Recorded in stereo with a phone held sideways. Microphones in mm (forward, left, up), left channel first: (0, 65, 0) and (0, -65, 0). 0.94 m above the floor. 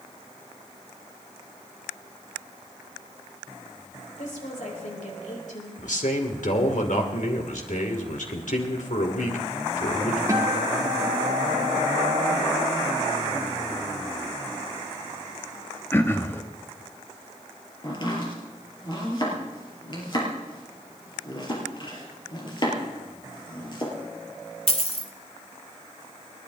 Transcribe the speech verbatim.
This was, I think, an eighteen... The same dull monotony of his days was continued for a week. For a week.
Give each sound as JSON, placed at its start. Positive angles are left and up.
{"t": 4.2, "sound": "a woman speaking", "side_deg": 75, "distance_m": 4.5}
{"t": 5.8, "sound": "a man speaking", "side_deg": 70, "distance_m": 2.5}
{"t": 10.3, "sound": "a guitar", "side_deg": -25, "distance_m": 2.5}
{"t": 15.9, "sound": "throat clearing", "side_deg": 15, "distance_m": 1.0}
{"t": 17.8, "sound": "chopping", "side_deg": 35, "distance_m": 4.5}
{"t": 24.7, "sound": "a dropped coin", "side_deg": 50, "distance_m": 1.3}